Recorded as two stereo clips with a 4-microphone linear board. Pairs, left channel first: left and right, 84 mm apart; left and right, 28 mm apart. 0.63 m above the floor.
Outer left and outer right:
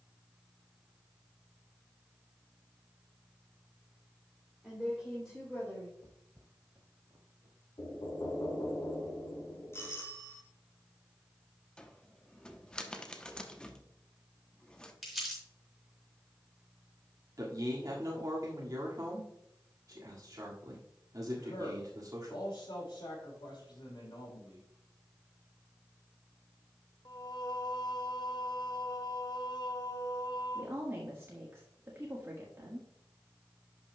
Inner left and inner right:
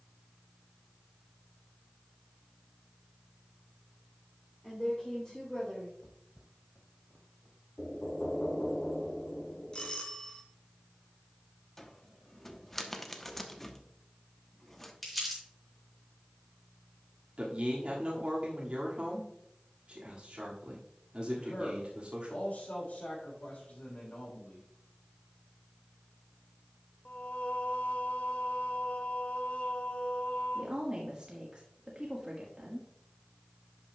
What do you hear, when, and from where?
4.6 s a woman speaking: 10° right (ahead or behind), 2.5 m; by 5.9 s 20° left (ahead or behind), 3.5 m
6.0 s footsteps: 25° right (ahead or behind), 0.9 m; by 7.6 s 55° right (ahead or behind), 2.5 m
7.8 s knocking: 65° left (ahead or behind), 3.5 m
9.7 s a doorbell: 30° left (ahead or behind), 2.5 m
11.8 s a cupboard door: 10° left (ahead or behind), 0.8 m
15.0 s crumpling: centre (ahead or behind), 4 m
17.4 s a man speaking: 40° right (ahead or behind), 1.6 m
21.4 s a man speaking: 55° left (ahead or behind), 4 m
27.1 s singing: 55° left (ahead or behind), 0.7 m
30.6 s a woman speaking: 30° right (ahead or behind), 1.2 m